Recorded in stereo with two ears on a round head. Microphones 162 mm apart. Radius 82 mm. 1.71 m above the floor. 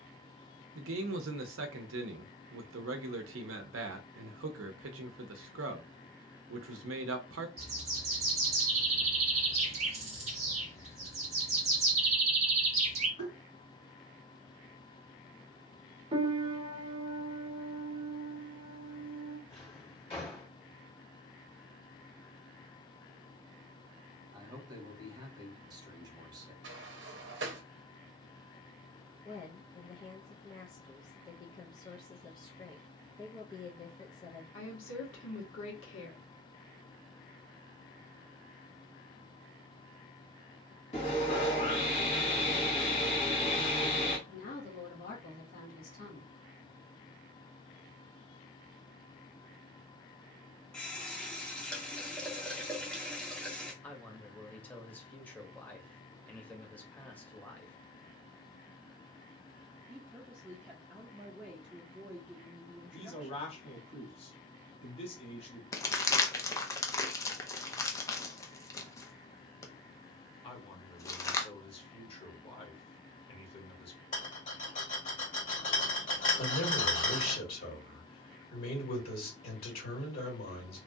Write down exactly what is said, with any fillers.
The game was in the second inning, with the regular team at bat and Hooker pitching for the scrub, which was made up partly I hope they will be happy, Strangemoor said. When, in the hands of masters, they become sources of strength, they will be a different set of... I observed him with great care. Now the Lord of Ard will have found his tongue. I wonder, will he tell his future wife anything of his past life? He purposely kept out of my way to avoid giving me the introduction. These are rational proofs. In this age, the... I wonder, will he tell his future wife anything of his... A memory of those ships, however, remained with us and determined our minds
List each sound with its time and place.
0.8 s a man speaking: 85° right, 0.5 m
7.6 s a bird: 40° right (ahead or behind), 1.2 m
13.2 s tapping: 30° left (ahead or behind), 2.5 m
16.1 s a piano: 30° right (ahead or behind), 0.6 m
19.5 s a drawer: 35° left (ahead or behind), 1.9 m
24.3 s a man speaking: 25° right (ahead or behind), 1.1 m
26.6 s a sliding door: 65° right (ahead or behind), 0.6 m
29.2 s a woman speaking: 25° left (ahead or behind), 0.6 m
34.5 s a woman speaking: 80° left, 1.5 m
40.9 s sawing: 35° left (ahead or behind), 1.8 m
44.3 s a woman speaking: 50° left (ahead or behind), 1.2 m
50.7 s a running tap: 5° left (ahead or behind), 0.8 m
53.8 s a man speaking: 10° left (ahead or behind), 0.7 m
59.9 s a woman speaking: 10° right (ahead or behind), 0.6 m
62.9 s a man speaking: 30° left (ahead or behind), 0.9 m
65.7 s crumpling: 20° left (ahead or behind), 0.6 m
70.4 s a man speaking: 35° left (ahead or behind), 1.2 m
74.1 s a rattle: 45° left (ahead or behind), 2 m
76.4 s a man speaking: 55° left (ahead or behind), 1.9 m